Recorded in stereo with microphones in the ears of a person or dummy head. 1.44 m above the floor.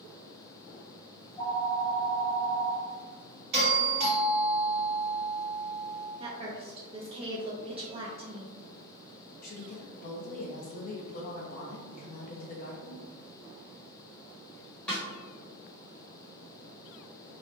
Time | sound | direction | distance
1.2 | a phone ringing | 5° right (ahead or behind) | 1.1 m
3.5 | a doorbell | 50° right (ahead or behind) | 1.8 m
6.2 | a woman speaking | 25° right (ahead or behind) | 0.6 m
9.4 | a woman speaking | 50° left (ahead or behind) | 0.6 m
14.9 | a snare drum | 5° left (ahead or behind) | 1.1 m